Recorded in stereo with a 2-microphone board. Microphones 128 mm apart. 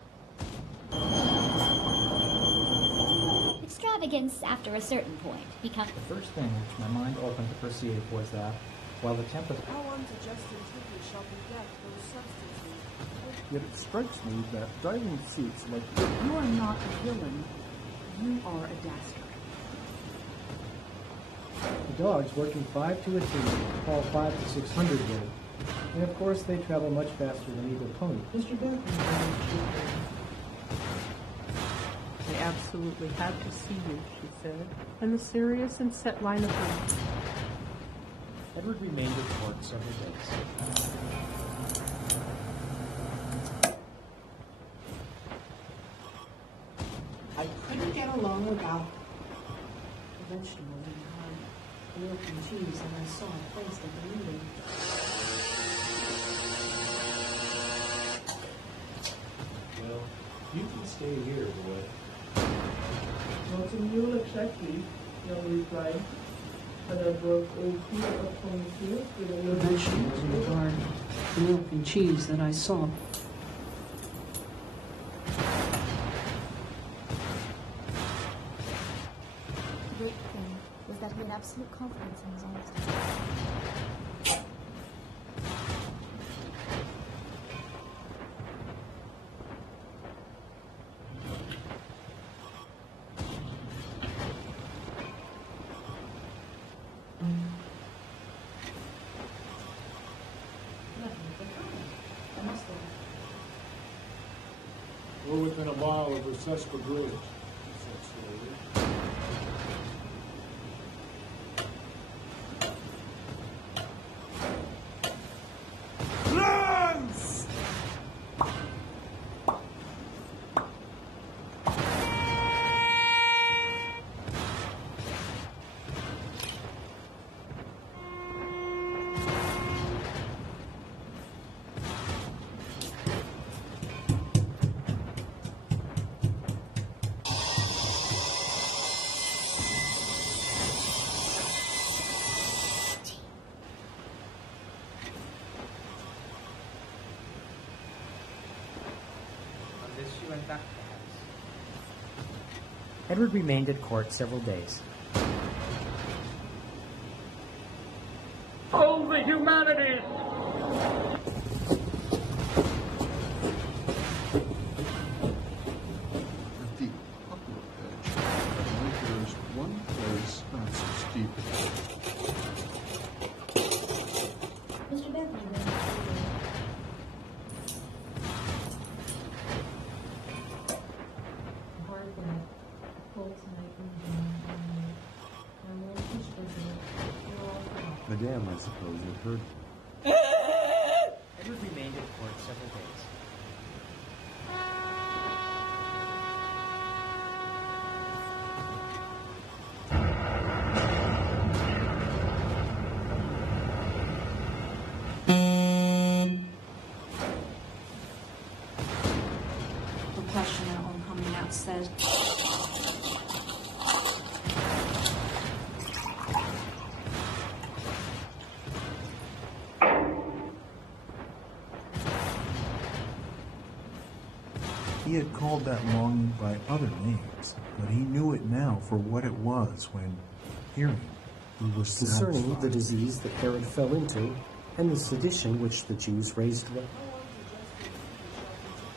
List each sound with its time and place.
0.9 s a fire alarm: 25° left (ahead or behind), 1.6 m
3.6 s a woman speaking: 50° right (ahead or behind), 0.7 m
6.0 s a man speaking: 25° left (ahead or behind), 0.9 m
9.7 s a woman speaking: 35° left (ahead or behind), 0.9 m
13.5 s a man speaking: 20° left (ahead or behind), 0.5 m
16.2 s a woman speaking: 10° left (ahead or behind), 0.9 m
21.9 s a man speaking: 5° right (ahead or behind), 0.8 m
28.3 s a woman speaking: 75° right (ahead or behind), 2.5 m
32.3 s a woman speaking: 15° left (ahead or behind), 0.6 m
36.9 s keys jangling: 50° left (ahead or behind), 1.3 m
38.5 s a man speaking: 40° right (ahead or behind), 0.9 m
40.6 s a crack: 5° left (ahead or behind), 1.1 m
47.4 s a woman speaking: 50° left (ahead or behind), 2 m
50.2 s a woman speaking: 25° right (ahead or behind), 1.9 m
54.6 s a blender: 40° left (ahead or behind), 1.4 m
58.3 s a splash: 35° right (ahead or behind), 4 m
59.8 s a man speaking: 65° right (ahead or behind), 1.5 m
63.5 s a woman speaking: centre (ahead or behind), 2.5 m
69.5 s a woman speaking: 5° right (ahead or behind), 1.1 m
73.0 s a crack: 10° right (ahead or behind), 3.5 m
79.9 s a woman speaking: 25° left (ahead or behind), 0.8 m
84.2 s tearing paper: 55° right (ahead or behind), 2.5 m
91.0 s a drawer: 35° right (ahead or behind), 4 m
97.2 s a piano: 10° right (ahead or behind), 1.0 m
101.0 s a woman speaking: 30° right (ahead or behind), 3.5 m
105.2 s a man speaking: 50° right (ahead or behind), 1.7 m
111.6 s a clunk: 60° left (ahead or behind), 3.5 m
116.3 s a shout: 20° left (ahead or behind), 1.1 m
118.4 s a pop: 65° left (ahead or behind), 1.2 m
122.0 s a violin: 15° left (ahead or behind), 1.0 m
126.3 s a camera shutter: 40° left (ahead or behind), 1.8 m
127.9 s a violin: 30° right (ahead or behind), 4.5 m
132.8 s tape being pulled: 65° right (ahead or behind), 2 m
137.2 s sawing: 50° left (ahead or behind), 2 m
143.1 s whispering: 65° right (ahead or behind), 2.5 m
149.8 s a man speaking: 10° left (ahead or behind), 1.9 m
153.1 s a man speaking: 20° left (ahead or behind), 0.5 m
158.7 s a shout: 30° right (ahead or behind), 0.6 m
161.3 s running footsteps: 20° right (ahead or behind), 0.7 m; by 166.5 s 40° right (ahead or behind), 3 m
166.6 s a man speaking: centre (ahead or behind), 1.0 m
171.5 s a drawer: 55° right (ahead or behind), 0.8 m
174.9 s a woman speaking: 50° left (ahead or behind), 3 m
177.5 s a crack: 30° right (ahead or behind), 2.5 m
181.8 s a woman speaking: 35° left (ahead or behind), 3 m
188.1 s a man speaking: 20° left (ahead or behind), 0.5 m
190.1 s a scream: 55° right (ahead or behind), 1.0 m
191.4 s a man speaking: 10° left (ahead or behind), 0.9 m
194.5 s a trumpet: 40° left (ahead or behind), 1.0 m
199.9 s an explosion: 20° left (ahead or behind), 1.4 m
205.3 s an alarm: 45° left (ahead or behind), 0.9 m
210.2 s a woman speaking: centre (ahead or behind), 1.8 m
212.0 s tearing paper: 45° right (ahead or behind), 0.7 m
215.8 s a splash: 25° left (ahead or behind), 1.1 m
219.8 s a clunk: 65° right (ahead or behind), 0.8 m
225.1 s a man speaking: 20° left (ahead or behind), 0.7 m
232.0 s a man speaking: 25° right (ahead or behind), 0.6 m
236.9 s a woman speaking: 60° left (ahead or behind), 2.5 m